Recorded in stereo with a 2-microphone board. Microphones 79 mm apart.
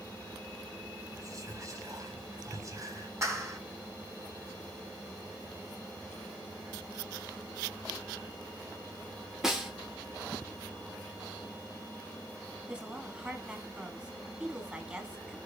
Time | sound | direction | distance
1.1 | whispering | 40° right (ahead or behind) | 3 m
3.2 | a clap | 40° right (ahead or behind) | 4.5 m
9.4 | a snare drum | 5° right (ahead or behind) | 2.5 m
12.7 | a woman speaking | 15° right (ahead or behind) | 4.5 m